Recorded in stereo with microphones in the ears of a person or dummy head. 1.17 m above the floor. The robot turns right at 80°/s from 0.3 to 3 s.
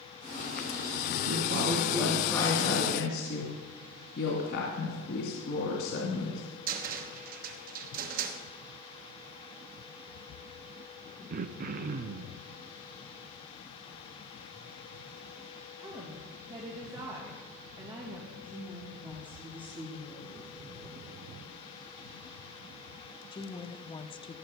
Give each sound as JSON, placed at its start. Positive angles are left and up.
{"t": 1.3, "sound": "a woman speaking", "azimuth_deg": -70, "distance_m": 2.5}
{"t": 6.7, "sound": "a cupboard door", "side_deg": -50, "distance_m": 1.1}
{"t": 11.3, "sound": "throat clearing", "side_deg": -50, "distance_m": 0.5}
{"t": 15.8, "sound": "a woman speaking", "side_deg": -20, "distance_m": 1.5}
{"t": 18.4, "sound": "a woman speaking", "side_deg": -5, "distance_m": 4.5}
{"t": 23.3, "sound": "a woman speaking", "side_deg": 20, "distance_m": 0.7}